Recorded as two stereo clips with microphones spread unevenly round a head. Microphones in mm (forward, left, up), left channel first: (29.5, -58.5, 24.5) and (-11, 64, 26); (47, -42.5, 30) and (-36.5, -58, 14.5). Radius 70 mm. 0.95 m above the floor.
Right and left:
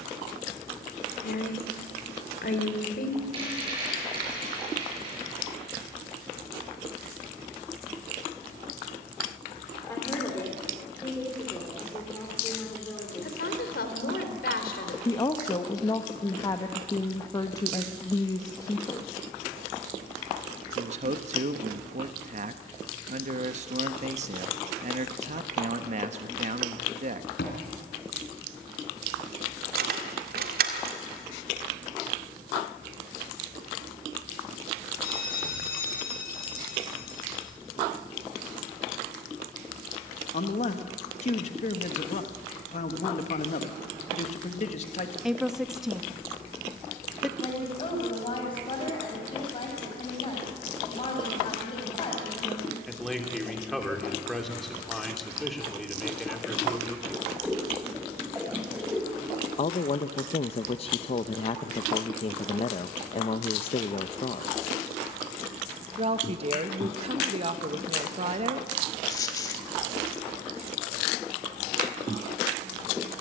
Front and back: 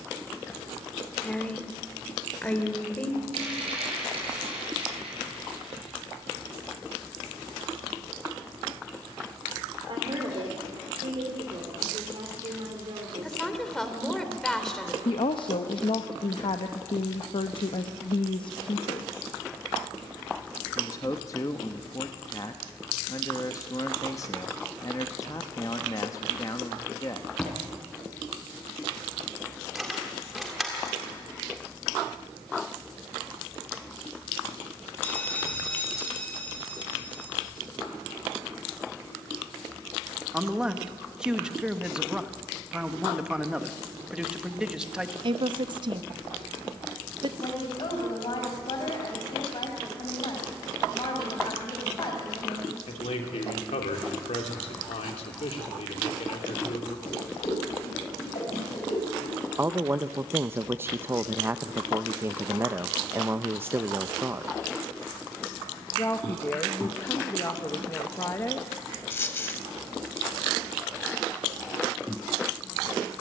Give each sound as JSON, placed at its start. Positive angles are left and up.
{"t": 1.2, "sound": "a woman speaking", "azimuth_deg": -65, "distance_m": 2.5}
{"t": 3.3, "sound": "a rattle", "azimuth_deg": 160, "distance_m": 8.5}
{"t": 9.9, "sound": "a woman speaking", "azimuth_deg": -145, "distance_m": 3.0}
{"t": 13.2, "sound": "a woman speaking", "azimuth_deg": -70, "distance_m": 3.0}
{"t": 15.1, "sound": "a woman speaking", "azimuth_deg": -10, "distance_m": 1.1}
{"t": 20.8, "sound": "a man speaking", "azimuth_deg": 75, "distance_m": 1.0}
{"t": 27.4, "sound": "a thud", "azimuth_deg": -70, "distance_m": 3.5}
{"t": 29.8, "sound": "keys jangling", "azimuth_deg": 100, "distance_m": 1.8}
{"t": 35.0, "sound": "a bell", "azimuth_deg": -55, "distance_m": 5.0}
{"t": 40.3, "sound": "a man speaking", "azimuth_deg": -95, "distance_m": 1.7}
{"t": 45.2, "sound": "a woman speaking", "azimuth_deg": -165, "distance_m": 1.2}
{"t": 47.4, "sound": "a woman speaking", "azimuth_deg": -20, "distance_m": 6.0}
{"t": 52.9, "sound": "a man speaking", "azimuth_deg": 20, "distance_m": 3.0}
{"t": 57.1, "sound": "a whoosh", "azimuth_deg": 30, "distance_m": 5.5}
{"t": 59.6, "sound": "a man speaking", "azimuth_deg": -110, "distance_m": 0.6}
{"t": 66.0, "sound": "a woman speaking", "azimuth_deg": 80, "distance_m": 1.3}
{"t": 69.1, "sound": "a dropped coin", "azimuth_deg": -20, "distance_m": 0.9}